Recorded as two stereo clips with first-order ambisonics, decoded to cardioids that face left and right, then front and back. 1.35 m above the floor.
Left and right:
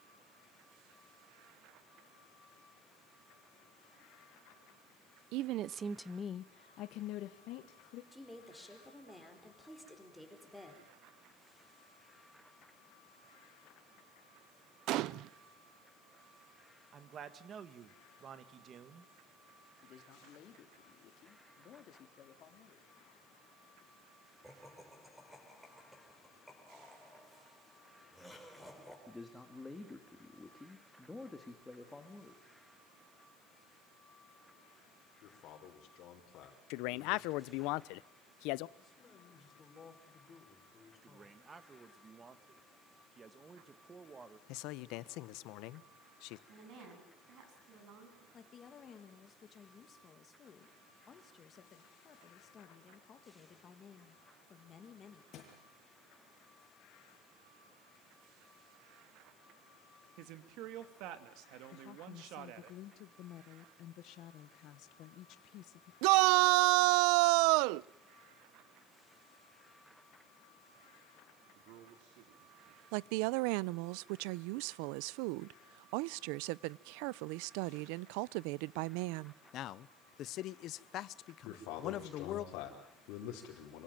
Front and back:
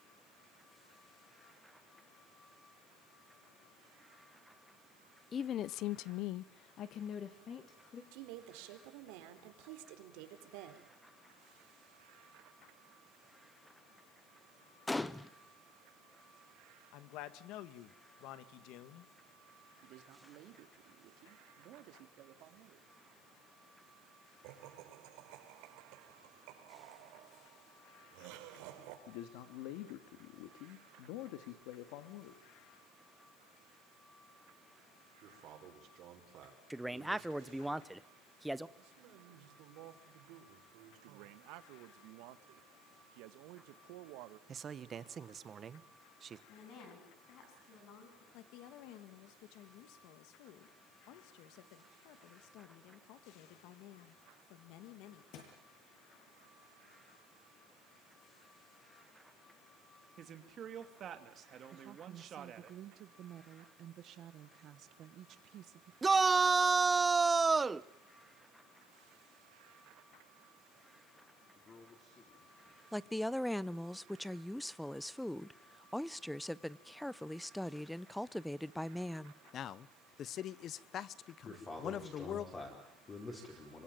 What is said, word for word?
Even it seemed to me, I could note a faint click. She made the shape of a man and placed it in David's bed. I'm glad to know you, Ronicky June. He does not labor to be witty, nor does he play upon me. He does not labor to be witty, nor does he play upon words. Your father was John Platt. Should reign afterwards be wanted. He has only should reign afterwards be wanted. He has only to pour water. I saw you dancing this morning. She and a man, perhaps through a long, like the other animals which are useful as food. Oysters have been carefully studied and cultivated by man for many, many years. His imperial fatness had only one shot at it. The glint of the metal and the shadow cast by each piece of the goal! Like the other animals which are useful as food, oysters have been carefully studied and cultivated by man. Now, the city is fast becoming one of the world. Who enlisted in one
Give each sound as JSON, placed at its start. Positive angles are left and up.
{"t": 5.3, "sound": "a woman speaking", "azimuth_deg": -65, "distance_m": 0.9}
{"t": 8.1, "sound": "a woman speaking", "azimuth_deg": 180, "distance_m": 4.0}
{"t": 14.9, "sound": "a gunshot", "azimuth_deg": -80, "distance_m": 0.7}
{"t": 16.9, "sound": "a man speaking", "azimuth_deg": -30, "distance_m": 1.5}
{"t": 19.8, "sound": "a man speaking", "azimuth_deg": 140, "distance_m": 2.5}
{"t": 24.4, "sound": "laughter", "azimuth_deg": -175, "distance_m": 4.0}
{"t": 29.1, "sound": "a man speaking", "azimuth_deg": 5, "distance_m": 1.7}
{"t": 35.2, "sound": "a man speaking", "azimuth_deg": 135, "distance_m": 4.0}
{"t": 36.7, "sound": "a man speaking", "azimuth_deg": 90, "distance_m": 0.8}
{"t": 38.8, "sound": "a man speaking", "azimuth_deg": 160, "distance_m": 5.0}
{"t": 41.0, "sound": "a man speaking", "azimuth_deg": -160, "distance_m": 1.4}
{"t": 44.5, "sound": "a man speaking", "azimuth_deg": 115, "distance_m": 1.0}
{"t": 46.5, "sound": "a woman speaking", "azimuth_deg": -45, "distance_m": 10.0}
{"t": 48.3, "sound": "a woman speaking", "azimuth_deg": 25, "distance_m": 2.0}
{"t": 55.3, "sound": "a thud", "azimuth_deg": 35, "distance_m": 7.5}
{"t": 60.2, "sound": "a man speaking", "azimuth_deg": -120, "distance_m": 2.5}
{"t": 61.7, "sound": "a woman speaking", "azimuth_deg": 130, "distance_m": 1.2}
{"t": 66.0, "sound": "a shout", "azimuth_deg": -100, "distance_m": 0.5}
{"t": 71.5, "sound": "a man speaking", "azimuth_deg": -65, "distance_m": 3.0}
{"t": 72.9, "sound": "a woman speaking", "azimuth_deg": -85, "distance_m": 0.5}
{"t": 79.5, "sound": "a man speaking", "azimuth_deg": 50, "distance_m": 0.7}
{"t": 81.5, "sound": "a man speaking", "azimuth_deg": 70, "distance_m": 4.5}